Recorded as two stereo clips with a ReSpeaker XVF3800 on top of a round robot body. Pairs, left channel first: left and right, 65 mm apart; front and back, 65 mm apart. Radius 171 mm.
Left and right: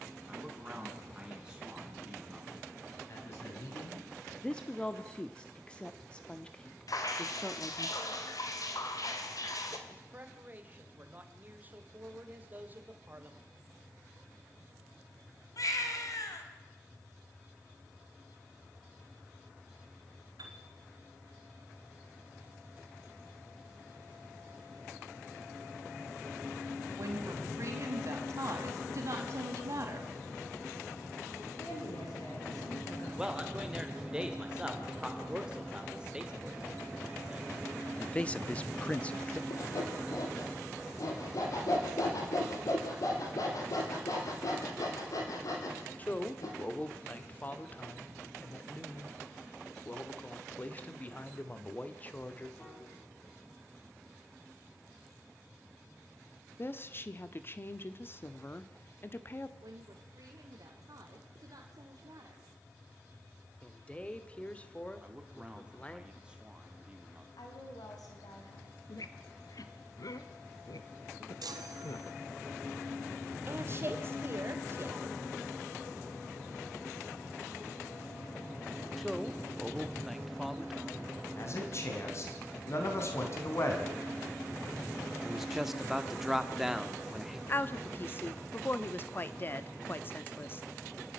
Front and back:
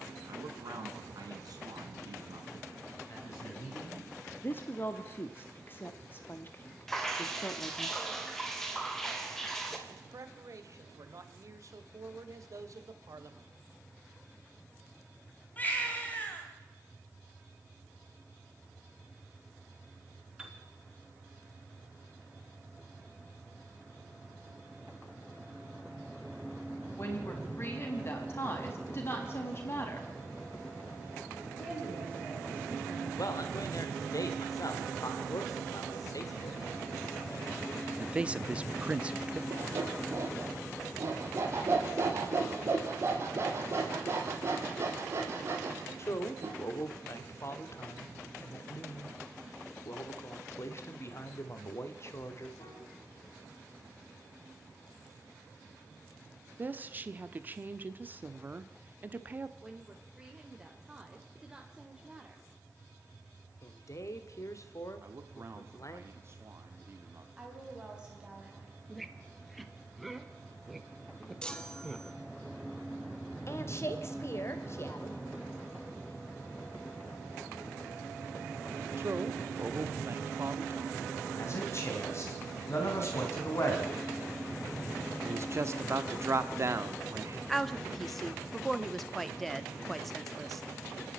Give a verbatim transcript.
This was all the feast, except sponge cake, with short legs. Preparations were not near so forward as those of the Parliament. When you were free and without ties, it did not so much matter. Well, I'm going there for days myself to talk to work sometime with Satan. The face of this prince of Pippin. So, twelve oh nine Father Time, and at noon, twelve o'clock, placed him behind him on the white charger. This she had to change into silver, and to pay up. When you were free and without ties, it did not so much matter. When day peers forth, I looked round the blank swan, but even nothing. I really will, said Diana. And Shakespeare, he added. So, twelve oh nine Father Time. As it chanced, none of us went to the wedding. I was just about to drop down when... Out of the P C, before he was quite dead, quite senseless.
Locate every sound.
0.3 s a man speaking: 170° right, 5 m
3.1 s a man speaking: 50° left, 8.5 m
4.4 s a woman speaking: 25° left, 1.3 m
6.9 s dripping: 85° left, 3 m
9.9 s a man speaking: 150° right, 2 m
15.6 s a baby crying: 65° left, 3 m
20.4 s a piano: 100° right, 3.5 m
27.0 s a woman speaking: 50° right, 5 m
31.6 s a woman speaking: 70° left, 8 m
33.2 s a man speaking: 15° right, 2 m
38.0 s a man speaking: 135° left, 0.9 m
39.5 s sawing: 130° left, 3 m
46.0 s a man speaking: 30° left, 1.8 m
52.6 s a piano: 20° left, 4.5 m
56.6 s a woman speaking: 130° left, 1.3 m
59.6 s a woman speaking: 100° right, 2 m
63.6 s a man speaking: 25° left, 1.8 m
65.0 s a man speaking: 160° right, 1.6 m
67.4 s a woman speaking: 105° left, 4 m
68.9 s a squeak: 90° left, 1.2 m
71.4 s a chime: 75° right, 1.1 m
73.5 s a woman speaking: 40° right, 2.5 m
79.0 s a man speaking: straight behind, 1.3 m
81.4 s a man speaking: 45° left, 4 m
85.2 s a man speaking: 170° right, 1.7 m
87.5 s a woman speaking: 85° left, 1.2 m